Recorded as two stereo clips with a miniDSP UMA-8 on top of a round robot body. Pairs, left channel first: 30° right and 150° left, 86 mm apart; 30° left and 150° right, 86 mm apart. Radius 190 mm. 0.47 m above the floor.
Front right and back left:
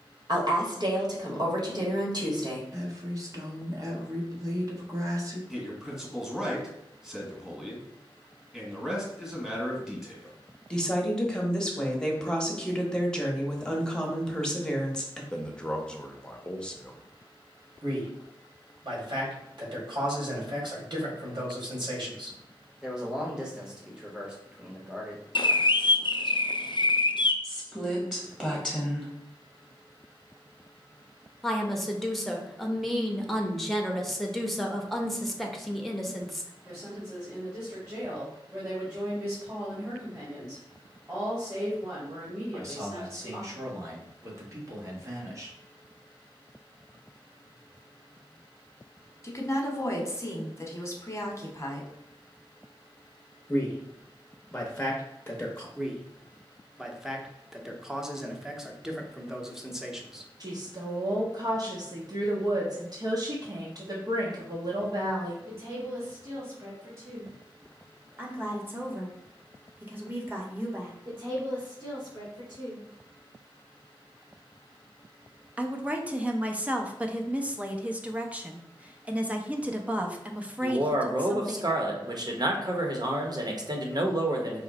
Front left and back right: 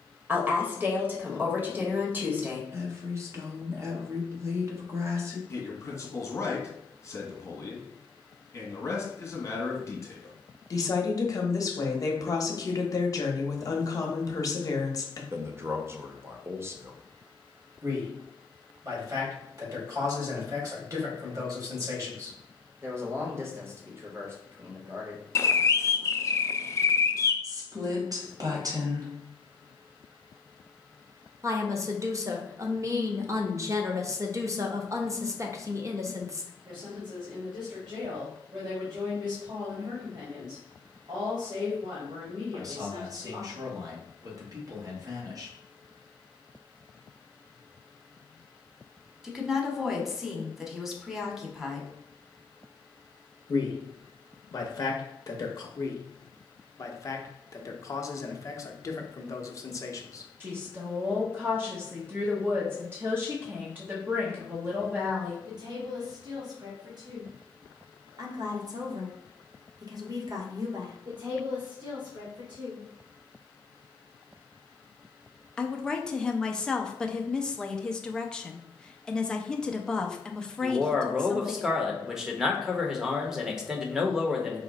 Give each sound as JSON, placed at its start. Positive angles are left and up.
{"t": 0.3, "sound": "a woman speaking", "azimuth_deg": 150, "distance_m": 1.5}
{"t": 2.7, "sound": "a woman speaking", "azimuth_deg": 170, "distance_m": 1.4}
{"t": 5.5, "sound": "a man speaking", "azimuth_deg": 65, "distance_m": 1.7}
{"t": 10.7, "sound": "a woman speaking", "azimuth_deg": 50, "distance_m": 1.2}
{"t": 15.3, "sound": "a man speaking", "azimuth_deg": -105, "distance_m": 0.9}
{"t": 17.8, "sound": "a man speaking", "azimuth_deg": 165, "distance_m": 2.0}
{"t": 22.8, "sound": "a man speaking", "azimuth_deg": -140, "distance_m": 1.3}
{"t": 25.4, "sound": "a bird", "azimuth_deg": -20, "distance_m": 0.5}
{"t": 27.4, "sound": "a woman speaking", "azimuth_deg": -130, "distance_m": 1.3}
{"t": 31.4, "sound": "a woman speaking", "azimuth_deg": -120, "distance_m": 1.0}
{"t": 36.6, "sound": "a woman speaking", "azimuth_deg": -155, "distance_m": 1.7}
{"t": 42.5, "sound": "a man speaking", "azimuth_deg": -170, "distance_m": 1.7}
{"t": 49.2, "sound": "a woman speaking", "azimuth_deg": -65, "distance_m": 1.3}
{"t": 53.5, "sound": "a man speaking", "azimuth_deg": 35, "distance_m": 1.0}
{"t": 55.8, "sound": "a man speaking", "azimuth_deg": 70, "distance_m": 0.9}
{"t": 60.4, "sound": "a woman speaking", "azimuth_deg": 155, "distance_m": 1.0}
{"t": 65.5, "sound": "a woman speaking", "azimuth_deg": -155, "distance_m": 2.0}
{"t": 68.2, "sound": "a woman speaking", "azimuth_deg": -150, "distance_m": 1.4}
{"t": 71.0, "sound": "a woman speaking", "azimuth_deg": 180, "distance_m": 2.5}
{"t": 75.6, "sound": "a woman speaking", "azimuth_deg": 100, "distance_m": 0.8}
{"t": 80.6, "sound": "a man speaking", "azimuth_deg": 125, "distance_m": 1.0}